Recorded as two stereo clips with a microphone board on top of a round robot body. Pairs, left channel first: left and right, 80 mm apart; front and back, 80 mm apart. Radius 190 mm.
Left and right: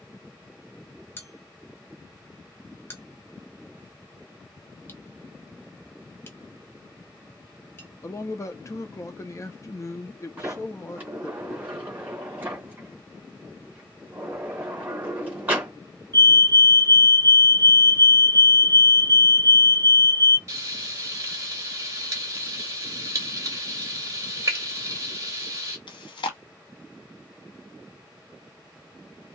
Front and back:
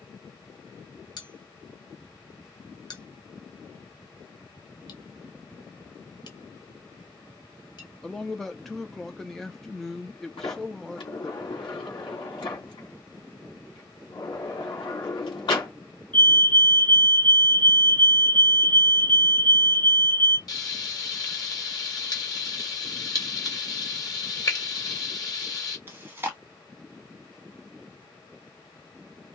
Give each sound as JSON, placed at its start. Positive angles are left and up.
{"t": 1.2, "sound": "a bell", "azimuth_deg": 25, "distance_m": 1.5}
{"t": 8.0, "sound": "a man speaking", "azimuth_deg": 85, "distance_m": 1.0}
{"t": 10.4, "sound": "a sliding door", "azimuth_deg": -20, "distance_m": 3.0}
{"t": 16.1, "sound": "a fire alarm", "azimuth_deg": 60, "distance_m": 2.0}
{"t": 20.5, "sound": "frying", "azimuth_deg": -40, "distance_m": 1.9}
{"t": 25.9, "sound": "chewing", "azimuth_deg": 115, "distance_m": 1.0}